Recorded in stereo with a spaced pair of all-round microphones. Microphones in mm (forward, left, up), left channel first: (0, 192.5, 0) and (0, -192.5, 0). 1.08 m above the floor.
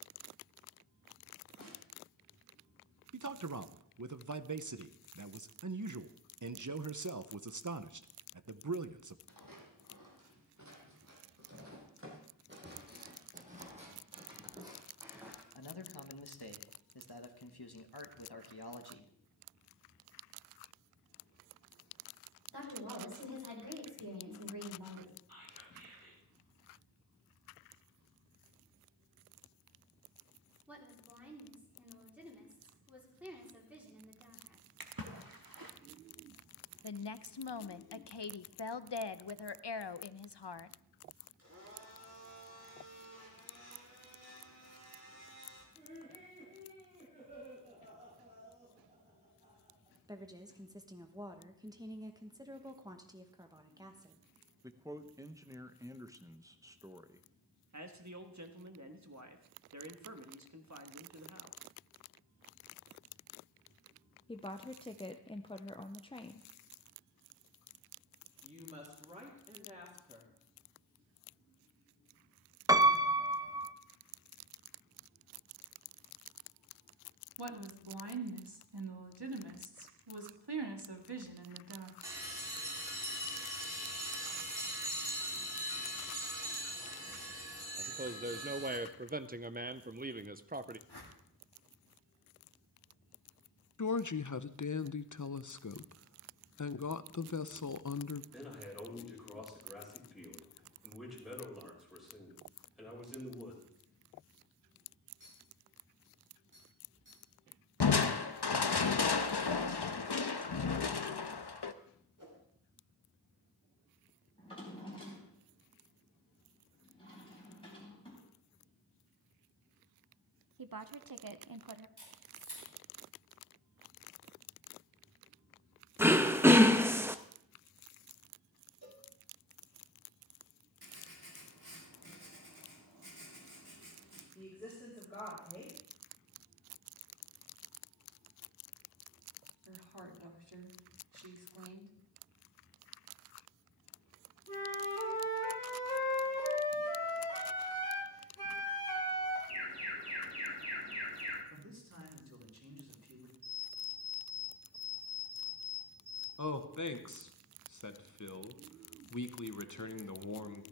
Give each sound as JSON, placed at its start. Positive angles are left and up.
{"t": 1.6, "sound": "a snare drum", "side_deg": -60, "distance_m": 10.0}
{"t": 3.1, "sound": "a man speaking", "side_deg": -50, "distance_m": 0.6}
{"t": 9.3, "sound": "footsteps", "side_deg": -55, "distance_m": 3.0}
{"t": 15.6, "sound": "a man speaking", "side_deg": 70, "distance_m": 1.4}
{"t": 22.5, "sound": "a woman speaking", "side_deg": -85, "distance_m": 4.5}
{"t": 25.3, "sound": "whispering", "side_deg": -60, "distance_m": 7.5}
{"t": 30.7, "sound": "a woman speaking", "side_deg": -5, "distance_m": 3.5}
{"t": 34.8, "sound": "a splash", "side_deg": -60, "distance_m": 1.3}
{"t": 36.8, "sound": "a woman speaking", "side_deg": 80, "distance_m": 0.7}
{"t": 41.4, "sound": "a blender", "side_deg": -40, "distance_m": 3.5}
{"t": 45.8, "sound": "laughter", "side_deg": -15, "distance_m": 7.0}
{"t": 50.1, "sound": "a woman speaking", "side_deg": -10, "distance_m": 1.3}
{"t": 54.6, "sound": "a man speaking", "side_deg": -10, "distance_m": 0.7}
{"t": 57.7, "sound": "a man speaking", "side_deg": -45, "distance_m": 1.3}
{"t": 64.3, "sound": "a woman speaking", "side_deg": 15, "distance_m": 0.5}
{"t": 68.4, "sound": "a woman speaking", "side_deg": -15, "distance_m": 2.5}
{"t": 72.7, "sound": "a piano", "side_deg": -10, "distance_m": 0.5}
{"t": 77.4, "sound": "a woman speaking", "side_deg": -75, "distance_m": 1.7}
{"t": 82.0, "sound": "a bell", "side_deg": -10, "distance_m": 3.0}
{"t": 87.8, "sound": "a man speaking", "side_deg": -25, "distance_m": 0.5}
{"t": 90.9, "sound": "a whoosh", "side_deg": 70, "distance_m": 2.0}
{"t": 93.8, "sound": "a woman speaking", "side_deg": 50, "distance_m": 0.6}
{"t": 98.3, "sound": "a man speaking", "side_deg": 0, "distance_m": 5.5}
{"t": 105.2, "sound": "a clink", "side_deg": -30, "distance_m": 7.5}
{"t": 107.8, "sound": "crushing", "side_deg": 75, "distance_m": 0.7}
{"t": 112.2, "sound": "a whoosh", "side_deg": -50, "distance_m": 3.5}
{"t": 114.4, "sound": "a drawer", "side_deg": 15, "distance_m": 4.0}
{"t": 120.6, "sound": "a woman speaking", "side_deg": -60, "distance_m": 0.6}
{"t": 122.0, "sound": "a camera shutter", "side_deg": -70, "distance_m": 4.5}
{"t": 126.0, "sound": "throat clearing", "side_deg": -5, "distance_m": 0.6}
{"t": 128.8, "sound": "a cowbell", "side_deg": -40, "distance_m": 1.7}
{"t": 130.8, "sound": "writing", "side_deg": -65, "distance_m": 4.0}
{"t": 134.3, "sound": "a woman speaking", "side_deg": 5, "distance_m": 5.0}
{"t": 139.7, "sound": "a woman speaking", "side_deg": -75, "distance_m": 2.5}
{"t": 144.5, "sound": "a flute", "side_deg": 10, "distance_m": 4.5}
{"t": 149.5, "sound": "an alarm", "side_deg": -35, "distance_m": 4.5}
{"t": 151.5, "sound": "a man speaking", "side_deg": -40, "distance_m": 4.0}
{"t": 153.4, "sound": "an alarm clock", "side_deg": -55, "distance_m": 9.0}
{"t": 156.4, "sound": "a man speaking", "side_deg": 45, "distance_m": 1.0}